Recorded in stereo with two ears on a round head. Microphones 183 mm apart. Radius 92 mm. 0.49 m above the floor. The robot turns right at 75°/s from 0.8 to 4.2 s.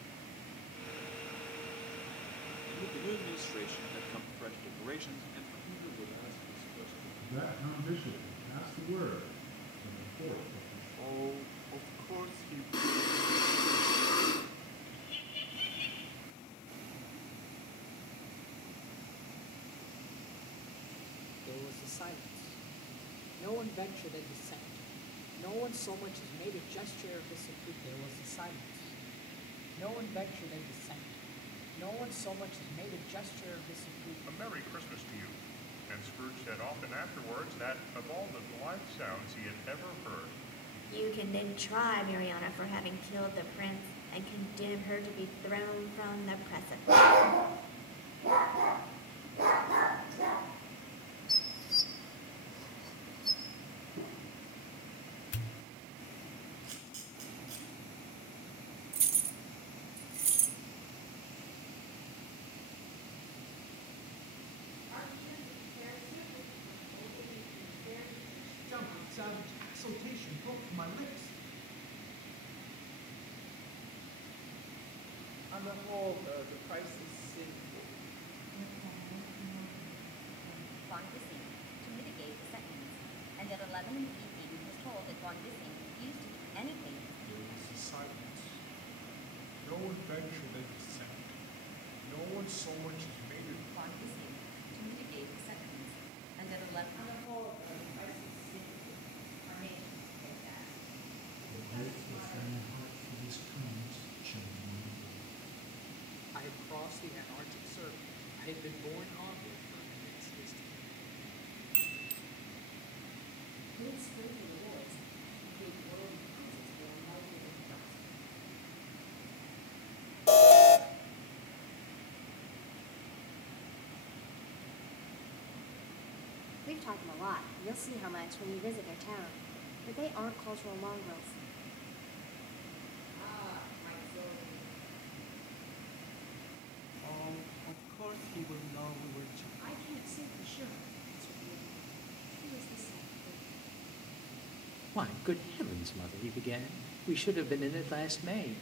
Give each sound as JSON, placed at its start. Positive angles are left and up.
{"t": 2.7, "sound": "a man speaking", "azimuth_deg": 80, "distance_m": 0.9}
{"t": 5.7, "sound": "a man speaking", "side_deg": -30, "distance_m": 5.5}
{"t": 7.2, "sound": "a man speaking", "side_deg": -50, "distance_m": 4.5}
{"t": 11.0, "sound": "a man speaking", "side_deg": -35, "distance_m": 0.9}
{"t": 12.7, "sound": "breathing", "side_deg": 25, "distance_m": 1.3}
{"t": 14.9, "sound": "laughter", "side_deg": 45, "distance_m": 2.5}
{"t": 21.4, "sound": "a man speaking", "side_deg": 20, "distance_m": 0.9}
{"t": 27.8, "sound": "a man speaking", "side_deg": 5, "distance_m": 0.9}
{"t": 34.3, "sound": "a man speaking", "side_deg": 0, "distance_m": 2.5}
{"t": 40.9, "sound": "a woman speaking", "side_deg": 50, "distance_m": 1.5}
{"t": 46.9, "sound": "a dog barking", "side_deg": -50, "distance_m": 7.0}
{"t": 51.3, "sound": "dishes clattering", "side_deg": 0, "distance_m": 1.0}
{"t": 54.0, "sound": "knocking", "side_deg": -55, "distance_m": 8.5}
{"t": 55.3, "sound": "a pop", "side_deg": 55, "distance_m": 0.6}
{"t": 56.6, "sound": "a camera shutter", "side_deg": -75, "distance_m": 6.0}
{"t": 58.9, "sound": "keys jangling", "side_deg": -30, "distance_m": 0.6}
{"t": 64.9, "sound": "a woman speaking", "side_deg": -85, "distance_m": 10.0}
{"t": 68.7, "sound": "a man speaking", "side_deg": -40, "distance_m": 2.0}
{"t": 75.5, "sound": "a woman speaking", "side_deg": -40, "distance_m": 1.8}
{"t": 78.5, "sound": "a woman speaking", "side_deg": -50, "distance_m": 2.5}
{"t": 80.9, "sound": "a woman speaking", "side_deg": 5, "distance_m": 2.5}
{"t": 87.2, "sound": "a man speaking", "side_deg": -65, "distance_m": 3.0}
{"t": 93.8, "sound": "a woman speaking", "side_deg": -50, "distance_m": 3.5}
{"t": 96.9, "sound": "a woman speaking", "side_deg": -35, "distance_m": 9.0}
{"t": 101.5, "sound": "a man speaking", "side_deg": -60, "distance_m": 5.0}
{"t": 106.3, "sound": "a man speaking", "side_deg": 15, "distance_m": 1.8}
{"t": 111.7, "sound": "a chime", "side_deg": -80, "distance_m": 1.2}
{"t": 113.8, "sound": "a woman speaking", "side_deg": -80, "distance_m": 8.5}
{"t": 120.3, "sound": "an alarm", "side_deg": 30, "distance_m": 0.6}
{"t": 126.7, "sound": "a woman speaking", "side_deg": 0, "distance_m": 1.1}
{"t": 133.1, "sound": "a woman speaking", "side_deg": -80, "distance_m": 7.5}
{"t": 137.0, "sound": "a man speaking", "side_deg": 30, "distance_m": 0.9}
{"t": 139.6, "sound": "a woman speaking", "side_deg": -75, "distance_m": 5.5}
{"t": 144.9, "sound": "a man speaking", "side_deg": 5, "distance_m": 0.9}